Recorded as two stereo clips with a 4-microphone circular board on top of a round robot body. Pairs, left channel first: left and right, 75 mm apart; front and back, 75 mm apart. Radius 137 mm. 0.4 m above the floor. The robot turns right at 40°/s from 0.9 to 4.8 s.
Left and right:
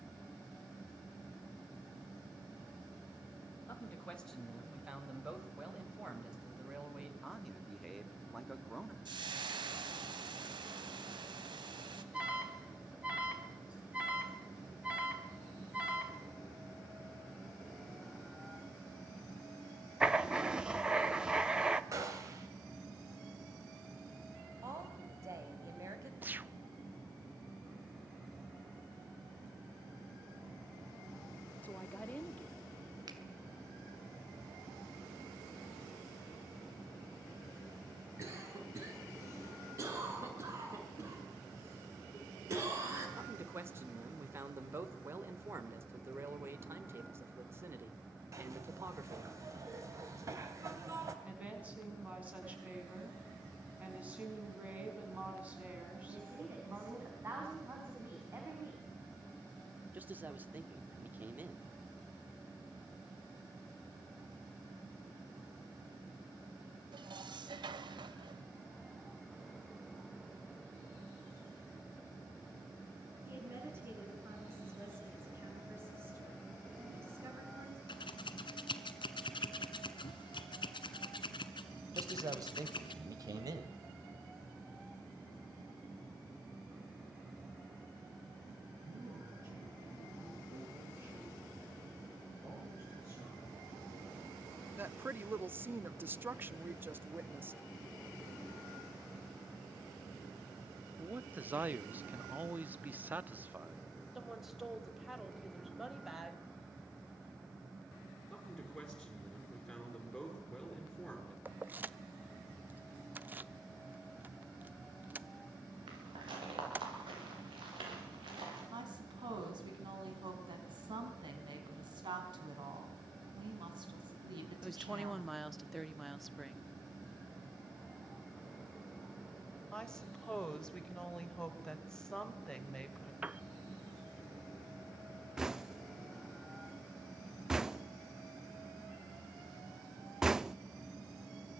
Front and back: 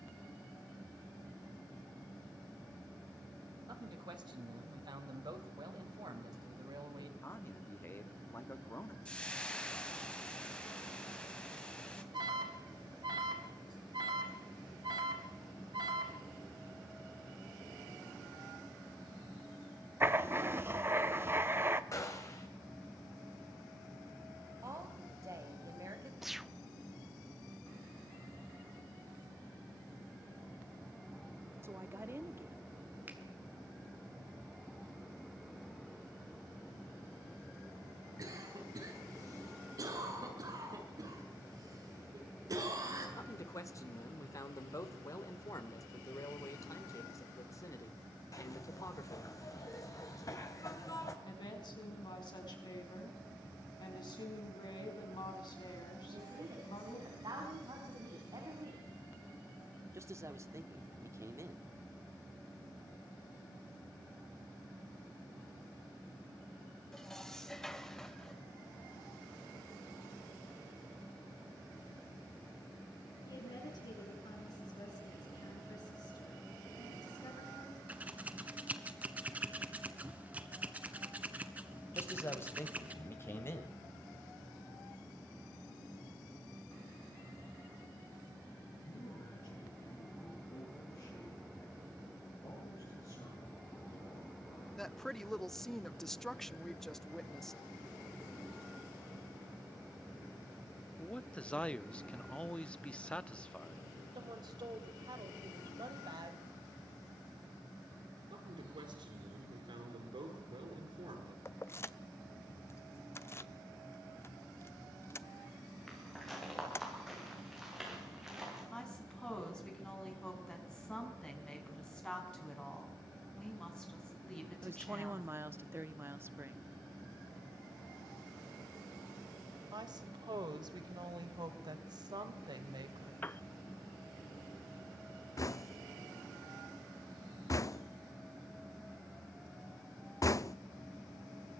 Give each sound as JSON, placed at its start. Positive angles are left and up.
{"t": 3.7, "sound": "a man speaking", "azimuth_deg": 150, "distance_m": 3.5}
{"t": 7.2, "sound": "a man speaking", "azimuth_deg": 0, "distance_m": 1.4}
{"t": 9.1, "sound": "frying", "azimuth_deg": -80, "distance_m": 1.9}
{"t": 12.1, "sound": "an alarm", "azimuth_deg": -165, "distance_m": 4.0}
{"t": 20.0, "sound": "writing", "azimuth_deg": -160, "distance_m": 1.4}
{"t": 21.9, "sound": "a gunshot", "azimuth_deg": -45, "distance_m": 3.5}
{"t": 24.6, "sound": "a woman speaking", "azimuth_deg": -135, "distance_m": 3.5}
{"t": 26.2, "sound": "a gunshot", "azimuth_deg": -100, "distance_m": 0.7}
{"t": 31.6, "sound": "a woman speaking", "azimuth_deg": 145, "distance_m": 1.3}
{"t": 33.1, "sound": "a finger snap", "azimuth_deg": -115, "distance_m": 3.0}
{"t": 38.2, "sound": "a cough", "azimuth_deg": -140, "distance_m": 7.5}
{"t": 43.2, "sound": "a man speaking", "azimuth_deg": -40, "distance_m": 2.0}
{"t": 48.3, "sound": "a zipper", "azimuth_deg": -45, "distance_m": 3.0}
{"t": 51.2, "sound": "a woman speaking", "azimuth_deg": -20, "distance_m": 6.0}
{"t": 56.1, "sound": "a woman speaking", "azimuth_deg": -150, "distance_m": 4.5}
{"t": 59.9, "sound": "a man speaking", "azimuth_deg": -150, "distance_m": 1.6}
{"t": 66.9, "sound": "dishes clattering", "azimuth_deg": -85, "distance_m": 1.5}
{"t": 73.2, "sound": "a woman speaking", "azimuth_deg": -30, "distance_m": 8.0}
{"t": 77.9, "sound": "scissors", "azimuth_deg": 105, "distance_m": 1.1}
{"t": 81.9, "sound": "a man speaking", "azimuth_deg": -60, "distance_m": 3.0}
{"t": 88.8, "sound": "a man speaking", "azimuth_deg": -50, "distance_m": 9.5}
{"t": 94.8, "sound": "a woman speaking", "azimuth_deg": -80, "distance_m": 0.8}
{"t": 101.0, "sound": "a man speaking", "azimuth_deg": -55, "distance_m": 0.8}
{"t": 104.2, "sound": "a woman speaking", "azimuth_deg": -175, "distance_m": 3.5}
{"t": 108.3, "sound": "a man speaking", "azimuth_deg": 175, "distance_m": 6.5}
{"t": 111.5, "sound": "keys jangling", "azimuth_deg": -35, "distance_m": 0.9}
{"t": 115.9, "sound": "footsteps", "azimuth_deg": -85, "distance_m": 9.5}
{"t": 118.7, "sound": "a woman speaking", "azimuth_deg": -80, "distance_m": 5.0}
{"t": 124.6, "sound": "a woman speaking", "azimuth_deg": 180, "distance_m": 1.0}
{"t": 129.7, "sound": "a woman speaking", "azimuth_deg": 170, "distance_m": 2.5}
{"t": 133.2, "sound": "a piano", "azimuth_deg": -35, "distance_m": 0.7}
{"t": 135.4, "sound": "knocking", "azimuth_deg": -10, "distance_m": 0.6}